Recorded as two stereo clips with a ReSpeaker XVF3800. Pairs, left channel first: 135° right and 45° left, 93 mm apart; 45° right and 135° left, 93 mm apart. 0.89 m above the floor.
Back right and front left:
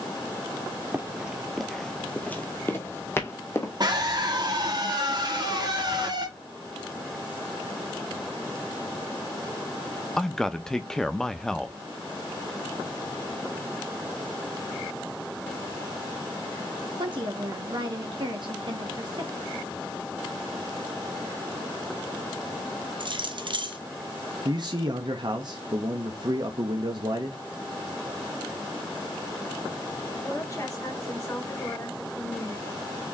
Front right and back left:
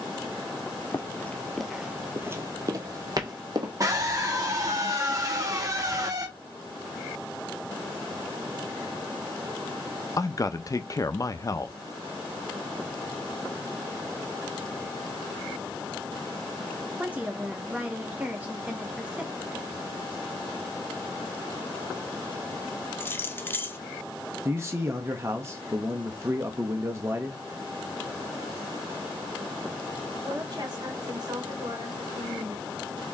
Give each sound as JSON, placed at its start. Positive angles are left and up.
{"t": 0.9, "sound": "running footsteps", "azimuth_deg": -15, "distance_m": 1.0}
{"t": 3.8, "sound": "a scream", "azimuth_deg": 85, "distance_m": 1.7}
{"t": 10.2, "sound": "a man speaking", "azimuth_deg": -55, "distance_m": 0.5}
{"t": 17.0, "sound": "a woman speaking", "azimuth_deg": 65, "distance_m": 1.8}
{"t": 23.0, "sound": "keys jangling", "azimuth_deg": 20, "distance_m": 0.6}
{"t": 24.4, "sound": "a man speaking", "azimuth_deg": 75, "distance_m": 0.8}
{"t": 30.2, "sound": "a woman speaking", "azimuth_deg": 170, "distance_m": 2.0}